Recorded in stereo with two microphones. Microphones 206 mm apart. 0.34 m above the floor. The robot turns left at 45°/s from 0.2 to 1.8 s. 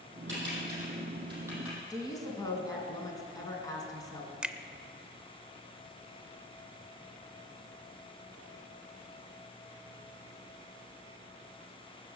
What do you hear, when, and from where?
0.3 s typing on a keyboard: 70° right (ahead or behind), 5.5 m; by 1.8 s centre (ahead or behind), 5.5 m
1.9 s a woman speaking: 20° left (ahead or behind), 3 m
4.4 s a finger snap: 5° right (ahead or behind), 0.6 m